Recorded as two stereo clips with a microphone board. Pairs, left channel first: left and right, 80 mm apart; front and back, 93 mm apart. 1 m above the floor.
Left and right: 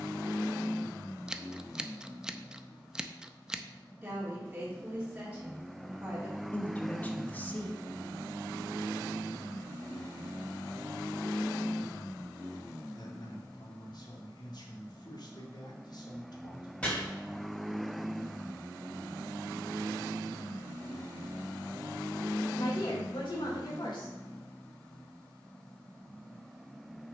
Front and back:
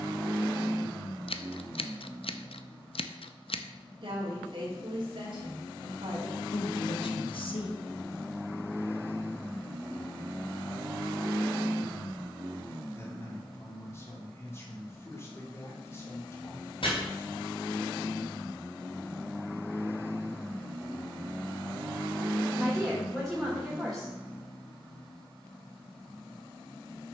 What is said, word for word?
Dowie faithfully sent him a private communication to see. That night, upon Marcel answering fiercely back to some talk, My dear, what do you want for your horse?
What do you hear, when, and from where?
1.3 s scissors: 10° right, 0.5 m
4.0 s a woman speaking: 160° right, 3 m
6.5 s a man speaking: 20° left, 1.3 m
12.9 s a man speaking: 60° left, 2.0 m
16.8 s chopping: 20° left, 3 m
22.6 s a woman speaking: 100° left, 3.5 m